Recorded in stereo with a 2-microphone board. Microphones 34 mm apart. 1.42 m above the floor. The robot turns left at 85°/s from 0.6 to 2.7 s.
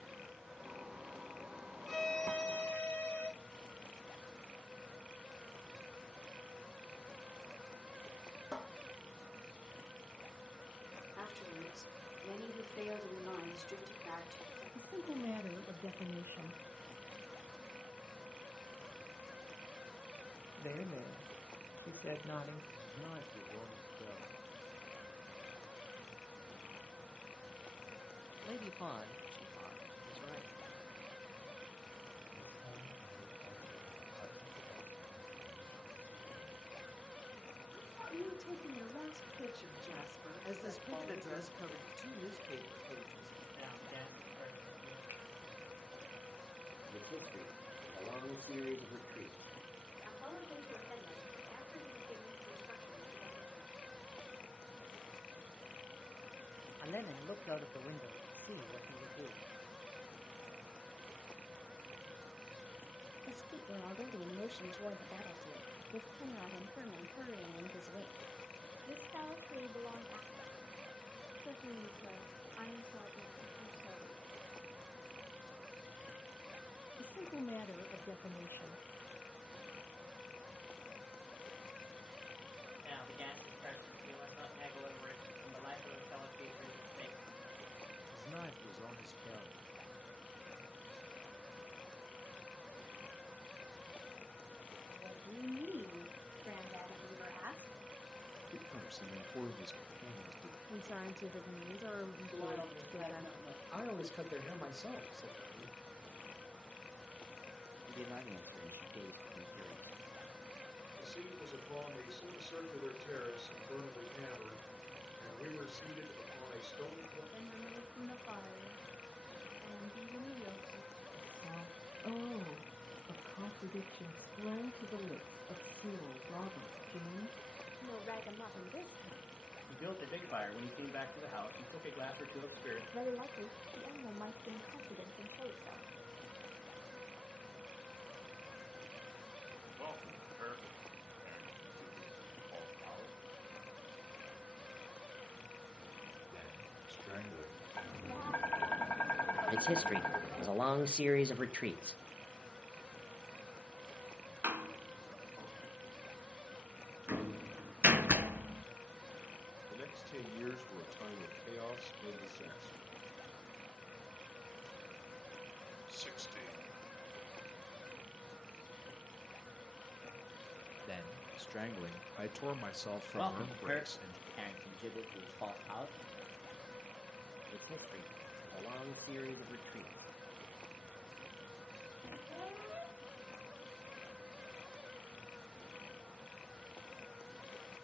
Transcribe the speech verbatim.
Afterwards, many who failed in the mines drifted back to the simple matter of defamation. There, there, he said, nodding. Nice is on itself. Lady Fawn, she thought, was right. Are you taking your last picture, Jasper? As this printed address covered two newspaper pages. Now, Dan, the history of a long series of retreats. Now follow those who are headlines after indicating the instructions to get them. Alenin looked out of the window to see what he would do. The street were already in motion toward the battlefield, with Penrod and Herman hurrying in his wake. This house will belong after. Certainly, sir. Ironclad man and Charlie. The simple matter of defamation. Now, the gas is present. We must not haggle over it, and the life of a fellow creature is at stake. His knife was on his belt. What do you mean? Granddaddy Beaver asked. Kit Carson employed his companions to return to his knees or well, I don't mean that. I always cut their hair myself, said Larry. He did not answer and she gazed at him curiously. The scene was upon the semicircular terrace in front of the tavern, and we were seated upon a stone platform. And removed from the fire, and even the roasted. Oh, a contradiction sprang to the lips of Cyril Roberts, James. No ragamuffin this time. He built a big fire when he came back to the house and took a glass or two of spirits. Very likely, the animal might gain confidence and show itself. Welcome, sir. And to all power. Then, strangling. Its history was a long series of retreats. Ten years were a time of chaos and disaster. Sixteen. Then, strangling, I tore myself from Welcome, her embrace and, and contributed to his false house. Its history was a long series of retreats.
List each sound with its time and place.
1.9 s a violin: 175° right, 4.5 m; by 3.3 s 110° left, 4.5 m
8.5 s a cupboard door: 15° right (ahead or behind), 0.7 m
11.2 s a woman speaking: centre (ahead or behind), 5 m
14.8 s a woman speaking: 55° right (ahead or behind), 1.0 m
20.6 s a woman speaking: 75° left (ahead or behind), 1.7 m
22.8 s a man speaking: 30° left (ahead or behind), 0.9 m
28.4 s a man speaking: 35° left (ahead or behind), 0.8 m
32.3 s a man speaking: 80° left, 5.5 m
37.7 s a woman speaking: 10° right (ahead or behind), 3 m
40.4 s a man speaking: 5° left (ahead or behind), 1.6 m
43.5 s a man speaking: 80° left, 3.5 m
45.1 s a finger snap: 80° right, 2 m
46.9 s a man speaking: 50° left (ahead or behind), 3.5 m
50.0 s a woman speaking: 20° right (ahead or behind), 5 m
56.8 s a man speaking: 70° left (ahead or behind), 0.9 m
63.3 s a woman speaking: 10° right (ahead or behind), 1.3 m
68.9 s a woman speaking: 60° right (ahead or behind), 1.8 m
71.4 s a woman speaking: 30° left (ahead or behind), 3 m
77.0 s a woman speaking: 60° left (ahead or behind), 0.8 m
82.8 s a man speaking: 40° right (ahead or behind), 4 m
88.1 s a man speaking: 5° left (ahead or behind), 0.9 m
94.9 s a woman speaking: 80° right, 2.5 m
98.5 s a man speaking: 15° left (ahead or behind), 1.6 m
100.7 s a woman speaking: 15° right (ahead or behind), 0.6 m
102.3 s a woman speaking: 40° right (ahead or behind), 3.5 m
103.7 s a man speaking: 5° right (ahead or behind), 2 m
107.9 s a man speaking: 80° right, 1.2 m
111.0 s a man speaking: 5° right (ahead or behind), 5 m
117.3 s a woman speaking: 25° right (ahead or behind), 1.4 m
121.1 s a woman speaking: 45° left (ahead or behind), 1.8 m
127.8 s a woman speaking: 70° left (ahead or behind), 1.0 m
129.7 s a man speaking: 55° left (ahead or behind), 2 m
132.9 s a woman speaking: 80° right, 1.2 m
139.8 s a man speaking: 70° right (ahead or behind), 1.7 m
146.3 s a man speaking: 15° right (ahead or behind), 3.5 m
147.8 s tapping: 55° left (ahead or behind), 1.7 m
149.5 s a man speaking: 30° right (ahead or behind), 1.1 m
154.4 s a door slam: 55° right (ahead or behind), 0.6 m
159.7 s a man speaking: 10° right (ahead or behind), 1.8 m
165.9 s a man speaking: 15° left (ahead or behind), 2.5 m
170.9 s a man speaking: 5° right (ahead or behind), 1.0 m
173.2 s a man speaking: 5° right (ahead or behind), 1.0 m
177.5 s a man speaking: 65° left (ahead or behind), 1.3 m
182.0 s a squeak: 45° right (ahead or behind), 1.0 m